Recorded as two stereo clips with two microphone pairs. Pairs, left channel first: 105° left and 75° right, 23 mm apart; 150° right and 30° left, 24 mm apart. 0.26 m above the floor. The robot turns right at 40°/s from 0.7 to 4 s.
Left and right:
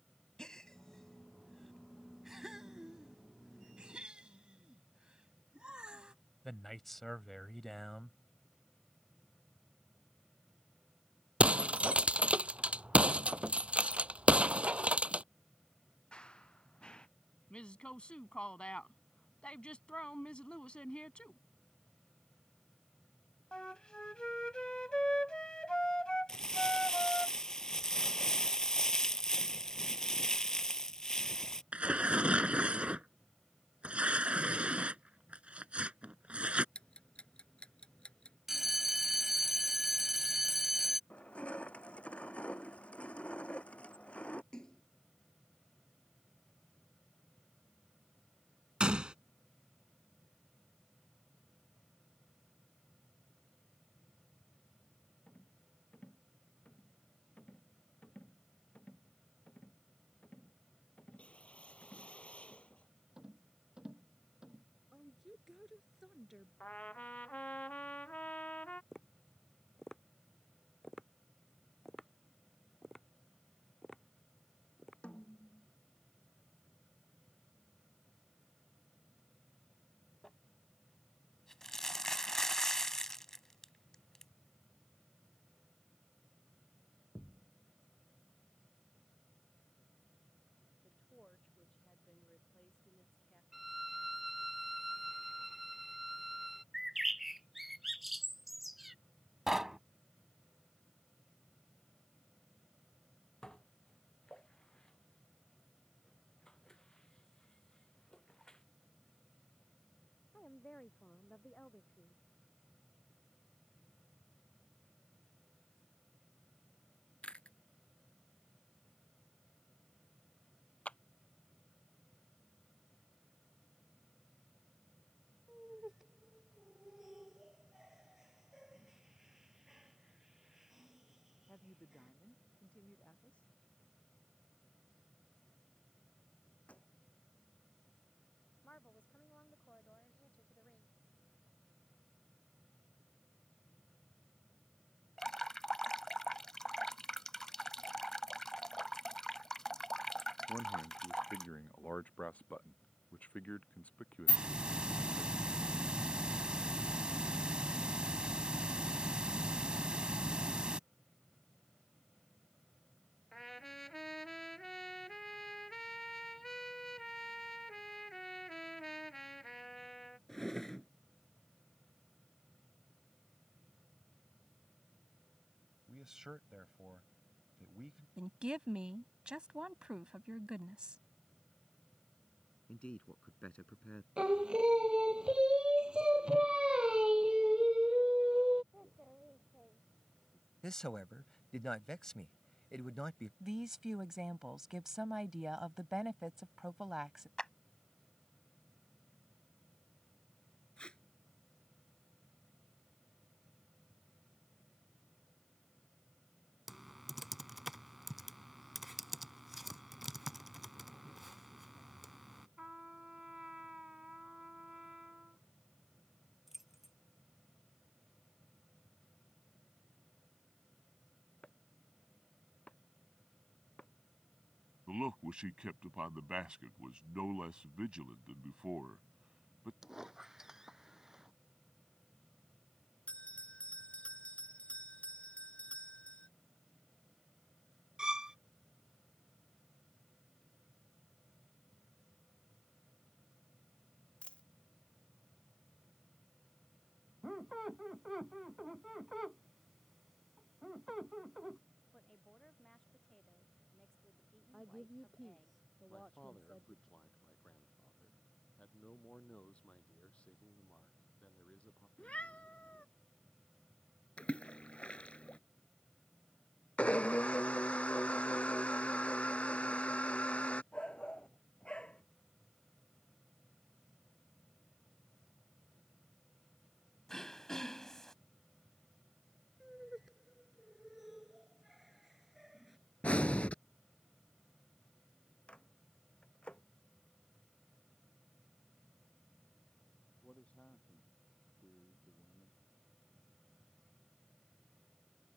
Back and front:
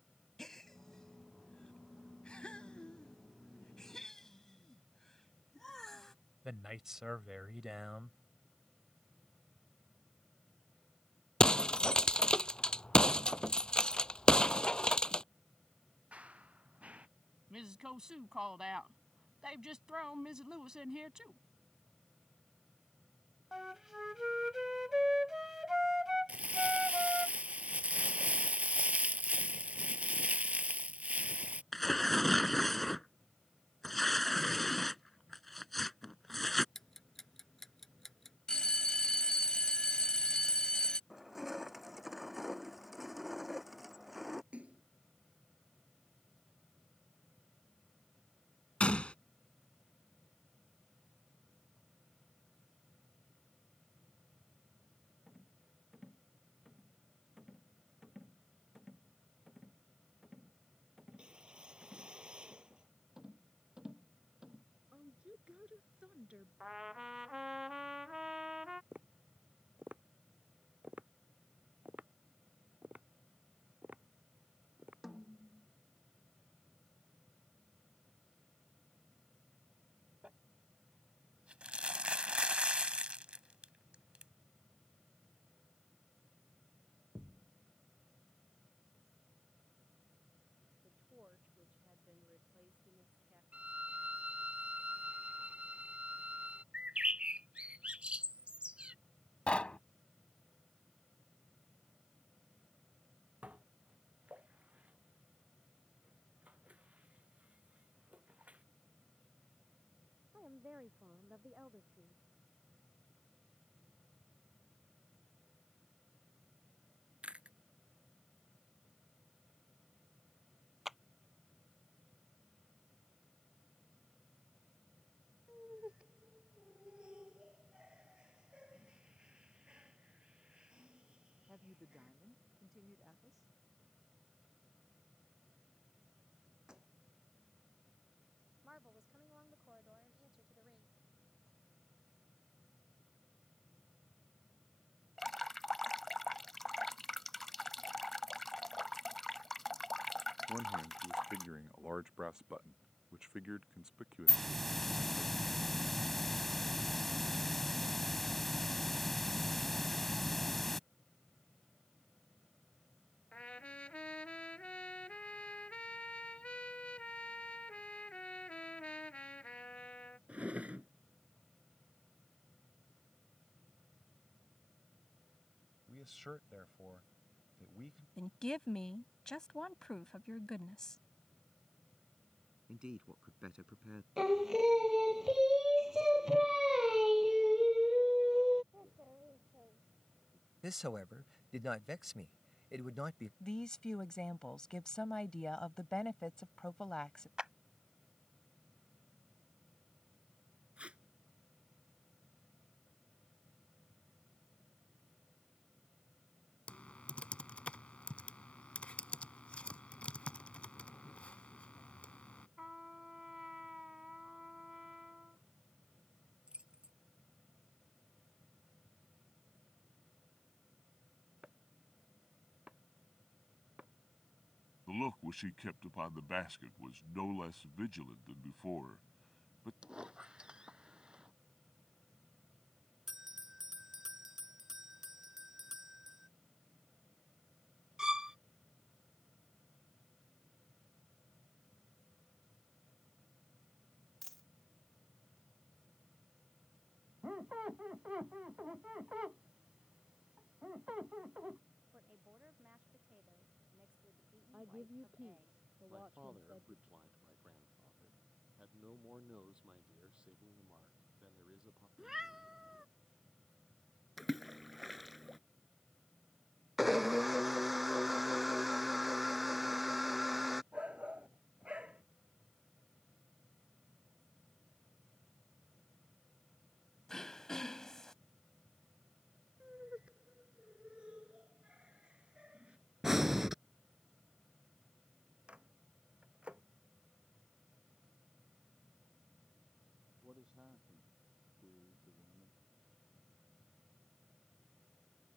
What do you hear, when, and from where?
0.4 s a gasp: 145° left; by 6.2 s 80° right
6.4 s a man speaking: 45° left
11.4 s breaking glass: 90° right
16.1 s running footsteps: 55° left
17.5 s a woman speaking: 85° left
23.5 s a flute: 95° left
26.3 s crumpling: 40° left
31.7 s tearing paper: 60° right
36.8 s ticking: 135° left
38.5 s a bell: 145° right
41.1 s crushing: 115° left
44.5 s a splash: 50° left
48.8 s a gunshot: 120° right
55.3 s a rattle: 120° left
61.1 s a whoosh: 80° left
63.2 s a rattle: 25° right
64.9 s a woman speaking: straight ahead
66.6 s a trumpet: 105° left
68.9 s tapping: 25° left
75.0 s a snare drum: 115° left
80.2 s crumpling: 40° left
87.2 s a thud: 50° left
90.8 s a woman speaking: 45° left
93.5 s a violin: 10° left
96.7 s a bird: 5° left
99.5 s knocking: 145° right
103.4 s dishes clattering: 40° left
110.3 s a woman speaking: 65° left
117.2 s chewing: 65° left
120.8 s a clap: 115° left
125.5 s laughter: 10° right
131.5 s a woman speaking: 120° left
136.7 s a pop: 95° left
138.6 s a woman speaking: 105° left
145.2 s dripping: 145° left
150.5 s a man speaking: 95° left
154.3 s a hiss: 65° right
163.3 s a trumpet: 175° left
170.3 s a drawer: 30° left
175.9 s a man speaking: 45° right
178.2 s a woman speaking: 95° right
182.7 s a man speaking: 80° left
184.2 s singing: 35° right
188.7 s a child speaking: 5° left
190.6 s a man speaking: 95° left
193.4 s a woman speaking: 130° right
197.4 s a clap: 65° left
200.8 s tape being pulled: 60° left
206.7 s typing on a keyboard: 165° right
212.6 s a trumpet: 25° right
216.5 s keys jangling: straight ahead
221.4 s chopping: 75° left
224.9 s a man speaking: 60° right
229.8 s a squeak: 15° right
233.1 s a bell: 105° left
238.0 s a violin: 25° right
244.2 s a dropped coin: 130° left
247.2 s a squeak: 10° left
251.9 s a woman speaking: 40° left
254.5 s a woman speaking: 20° left
255.9 s a man speaking: 75° left
262.0 s a cat meowing: 100° left
264.2 s a splash: 125° left
266.8 s a blender: 115° left
270.7 s a shout: 65° left
277.1 s throat clearing: 155° left
279.6 s laughter: 5° left
283.0 s breathing: 105° left
285.5 s a microwave: 65° left
290.2 s a man speaking: 85° left